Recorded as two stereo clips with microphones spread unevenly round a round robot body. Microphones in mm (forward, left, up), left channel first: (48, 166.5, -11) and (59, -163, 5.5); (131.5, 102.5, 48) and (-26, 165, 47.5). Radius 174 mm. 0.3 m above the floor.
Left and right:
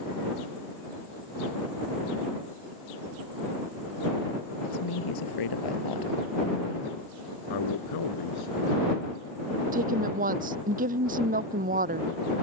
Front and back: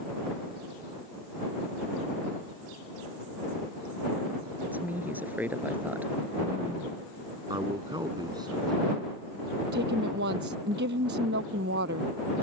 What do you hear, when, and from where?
4.6 s a woman speaking: 80° left
7.5 s a man speaking: 95° left
9.7 s a woman speaking: 155° right